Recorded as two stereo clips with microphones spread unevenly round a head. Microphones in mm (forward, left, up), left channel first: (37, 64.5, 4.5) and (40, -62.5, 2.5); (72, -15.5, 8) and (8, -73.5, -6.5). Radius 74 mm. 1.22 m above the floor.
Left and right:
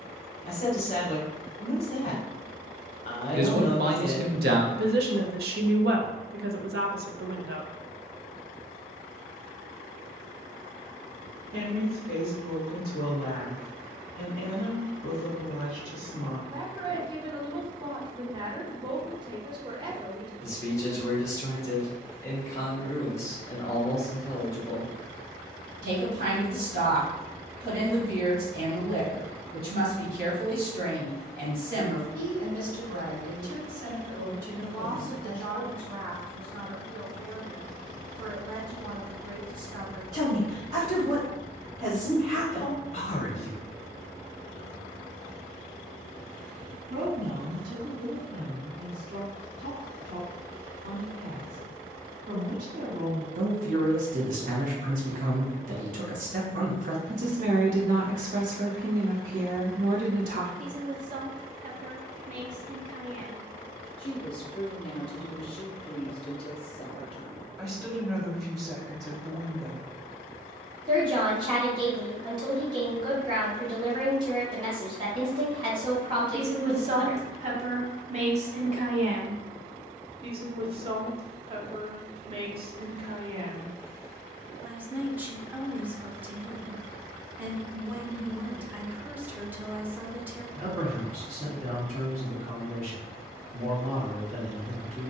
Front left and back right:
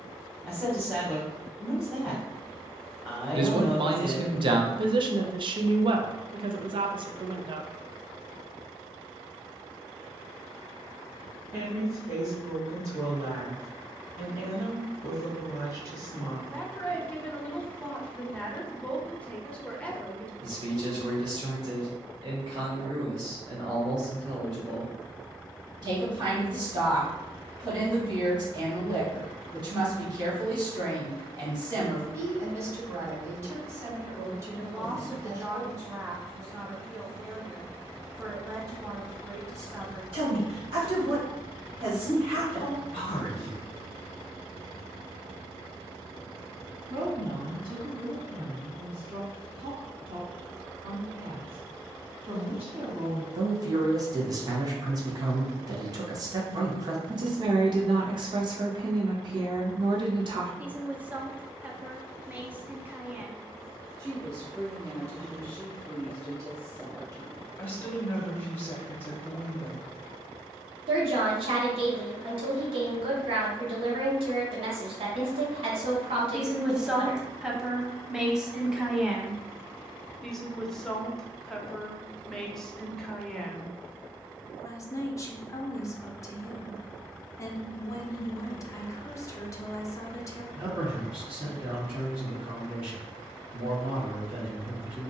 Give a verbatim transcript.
I said to Sadler, "What's that?" "I This don't one know," he binds said. him The down. position of this she knew well, because it was opposite the window. Henry's face broke into a laugh, and Anna, was obliged to smile. After I had given a little thought to the matter, the boat would take us wherever we His speeches were distracted, incongruous, and almost intelligible. Take a pint of the stock, put in the beers and the liquor, which must be carefully strained, and simmer. He and Mister Gregg then took the senator over to the The loss of the Darwin's raft was not a real failure, for it led to one of the great discoveries. Tell me, after what has happened, how are you? Well, Mom, I took a little honey and struck talk, talk on the past, from which there roamed. So furious did the Spanish prince become that he took a step from the present. Princess Mary did not express her opinion of Pierre, nor did Natasha. Season with salt, pepper, mace, and cayenne. She was screwing Anna to whom she pleased until supper time. I stood another few seconds at the window. Sir John chatted gaily until he gained good ground for delivering to her the message that instinct had so prompted. Season with salt, pepper, mace, and cayenne. Season with salt, pepper, mace, and cayenne. Last night she only spoke to him, and when he went I cursed her till I saw the terror. Now perhaps sent down terms of accommodation, more moderate than in her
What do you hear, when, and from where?
0.5 s a woman speaking: 140° left, 0.9 m
3.3 s a man speaking: 115° right, 0.6 m
4.7 s a woman speaking: 105° right, 0.6 m
11.5 s a woman speaking: 90° right, 1.7 m
16.5 s a woman speaking: 35° right, 1.0 m
20.4 s a man speaking: 165° left, 0.9 m
25.8 s a woman speaking: 105° right, 1.7 m
32.1 s a woman speaking: 90° right, 1.7 m
34.6 s a woman speaking: 80° right, 1.4 m
40.1 s a woman speaking: 155° right, 1.5 m
42.0 s a man speaking: 70° left, 0.6 m
46.9 s a woman speaking: 125° right, 1.6 m
53.4 s a man speaking: 105° right, 0.9 m
57.1 s a woman speaking: 120° right, 1.0 m
60.6 s a woman speaking: 65° right, 0.7 m
64.0 s a woman speaking: 150° left, 0.6 m
67.6 s a woman speaking: 20° right, 1.0 m
70.9 s a woman speaking: 150° right, 1.0 m
76.3 s a woman speaking: 55° right, 1.1 m
80.2 s a woman speaking: 45° right, 0.9 m
84.6 s a woman speaking: 15° right, 0.7 m
90.5 s a man speaking: 145° right, 1.7 m